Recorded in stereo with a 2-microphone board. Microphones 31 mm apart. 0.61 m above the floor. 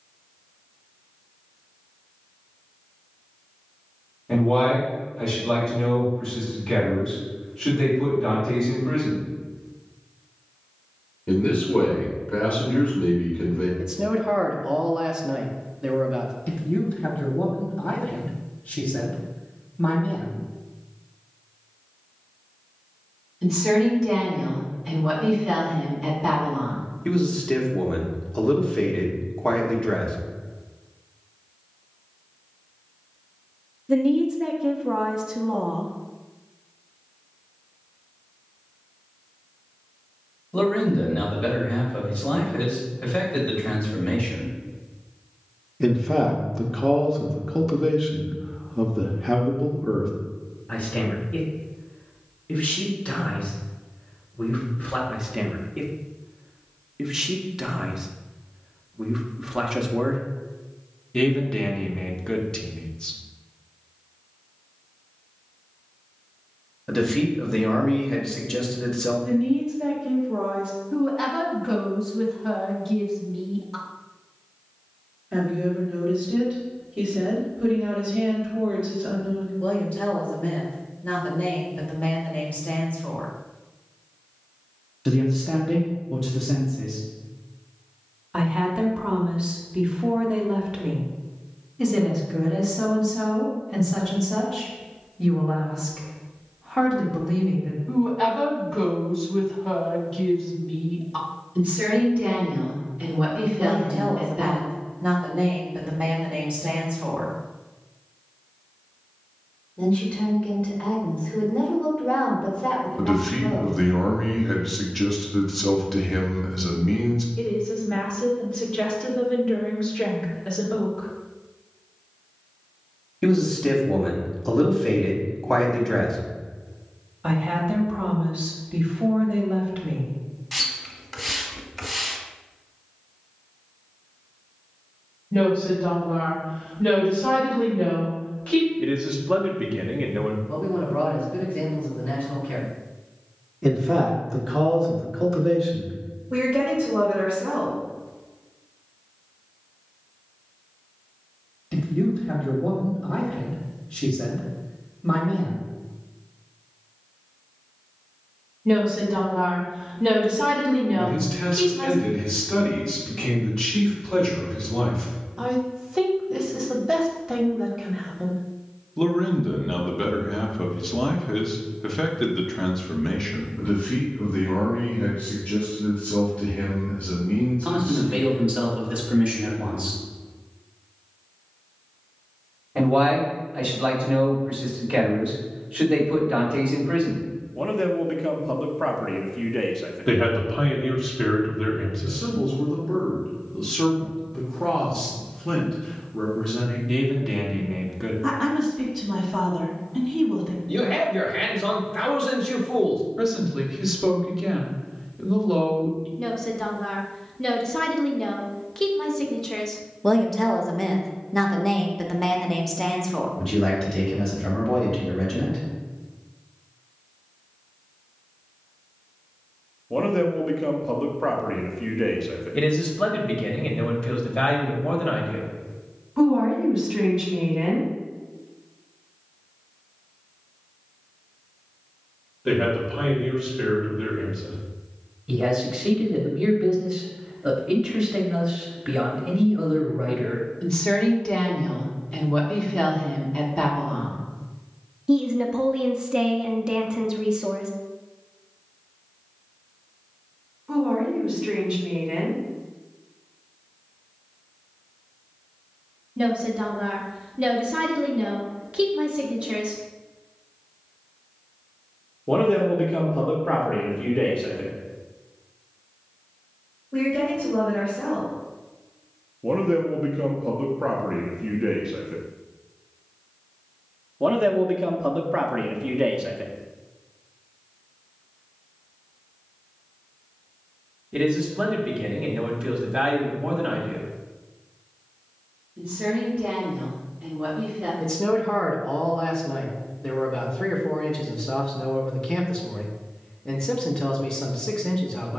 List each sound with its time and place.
4.3 s a man speaking: 10° left (ahead or behind), 1.9 m
11.3 s a man speaking: 45° left (ahead or behind), 0.9 m
13.8 s a man speaking: 20° right (ahead or behind), 0.6 m
16.5 s a man speaking: 55° left (ahead or behind), 1.1 m
23.4 s a woman speaking: 5° left (ahead or behind), 1.9 m
27.1 s a man speaking: 35° left (ahead or behind), 0.9 m
33.9 s a woman speaking: 20° right (ahead or behind), 0.6 m
40.5 s a man speaking: 45° left (ahead or behind), 2 m
45.8 s a man speaking: centre (ahead or behind), 0.6 m
50.7 s a man speaking: 50° left (ahead or behind), 1.4 m
55.1 s a man speaking: 15° right (ahead or behind), 0.6 m
61.1 s a man speaking: 30° left (ahead or behind), 0.6 m
66.9 s a man speaking: 20° left (ahead or behind), 0.8 m
69.2 s a woman speaking: 25° right (ahead or behind), 1.2 m
70.9 s a woman speaking: 15° left (ahead or behind), 1.0 m
75.3 s a woman speaking: 25° right (ahead or behind), 1.9 m
79.6 s a woman speaking: 50° left (ahead or behind), 1.5 m
85.0 s a man speaking: 5° left (ahead or behind), 0.7 m
88.3 s a woman speaking: 35° right (ahead or behind), 0.8 m
91.8 s a woman speaking: centre (ahead or behind), 1.5 m
97.9 s a woman speaking: 20° left (ahead or behind), 1.3 m
101.5 s a woman speaking: 50° right (ahead or behind), 2 m
103.6 s a woman speaking: 40° right (ahead or behind), 2 m
109.8 s a woman speaking: 40° left (ahead or behind), 1.5 m
113.0 s a man speaking: 10° left (ahead or behind), 0.8 m
117.4 s a woman speaking: 30° left (ahead or behind), 1.1 m
123.2 s a man speaking: 5° left (ahead or behind), 0.8 m
127.2 s a woman speaking: 50° right (ahead or behind), 1.1 m
130.5 s a splash: centre (ahead or behind), 0.7 m
135.3 s a woman speaking: 45° left (ahead or behind), 1.9 m
138.8 s a man speaking: 30° right (ahead or behind), 0.7 m
140.5 s a man speaking: 60° left (ahead or behind), 1.8 m
143.6 s a man speaking: centre (ahead or behind), 1.4 m
146.3 s a woman speaking: 35° right (ahead or behind), 2 m
151.7 s a man speaking: 35° left (ahead or behind), 1.3 m
158.7 s a woman speaking: 25° right (ahead or behind), 1.9 m
160.9 s a man speaking: 25° left (ahead or behind), 2 m
165.4 s a woman speaking: 15° right (ahead or behind), 1.1 m
169.0 s a man speaking: 15° left (ahead or behind), 0.7 m
173.6 s a man speaking: 45° left (ahead or behind), 2 m
177.6 s a man speaking: 45° right (ahead or behind), 1.3 m
182.8 s a man speaking: 35° right (ahead or behind), 2.0 m
187.6 s a man speaking: 15° left (ahead or behind), 0.6 m
190.1 s a man speaking: 5° left (ahead or behind), 1.1 m
192.0 s a man speaking: 10° left (ahead or behind), 1.1 m
196.9 s a man speaking: centre (ahead or behind), 0.7 m
198.2 s a woman speaking: centre (ahead or behind), 1.2 m
200.7 s a man speaking: 20° left (ahead or behind), 1.5 m
203.2 s a woman speaking: 10° right (ahead or behind), 0.8 m
206.2 s a woman speaking: 20° left (ahead or behind), 0.6 m
210.0 s a woman speaking: 10° left (ahead or behind), 0.6 m
213.4 s a man speaking: 15° left (ahead or behind), 1.3 m
219.9 s a man speaking: 10° left (ahead or behind), 0.7 m
222.5 s a man speaking: 35° left (ahead or behind), 0.9 m
226.2 s a woman speaking: 25° right (ahead or behind), 1.2 m
232.4 s a man speaking: 5° right (ahead or behind), 1.8 m
235.3 s a man speaking: 25° right (ahead or behind), 0.9 m
240.6 s a woman speaking: 25° left (ahead or behind), 0.9 m
245.1 s a woman speaking: 20° right (ahead or behind), 0.5 m
250.7 s a woman speaking: 25° right (ahead or behind), 1.7 m
256.2 s a woman speaking: 35° right (ahead or behind), 1.0 m
262.3 s a man speaking: 35° left (ahead or behind), 0.8 m
266.9 s a woman speaking: 40° left (ahead or behind), 1.9 m
269.4 s a man speaking: 20° right (ahead or behind), 0.5 m
274.2 s a man speaking: 25° right (ahead or behind), 0.6 m
281.1 s a man speaking: 35° right (ahead or behind), 1.1 m
285.8 s a woman speaking: 55° right (ahead or behind), 1.9 m
288.0 s a man speaking: 25° left (ahead or behind), 0.7 m